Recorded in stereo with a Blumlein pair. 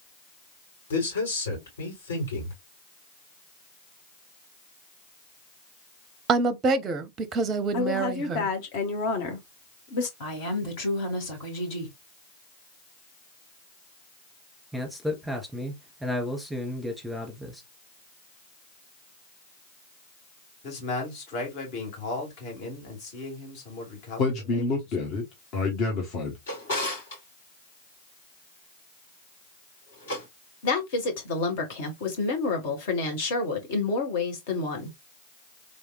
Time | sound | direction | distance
0.9 | a man speaking | 70° left | 3.5 m
6.3 | a woman speaking | 25° right | 0.7 m
7.7 | a woman speaking | 45° left | 1.5 m
10.2 | a woman speaking | 50° left | 3 m
14.7 | a man speaking | 5° right | 1.8 m
20.6 | a man speaking | 45° left | 2.5 m
24.2 | a man speaking | 40° left | 1.4 m
26.5 | a drawer | 65° left | 3.5 m
30.6 | a woman speaking | 50° left | 1.8 m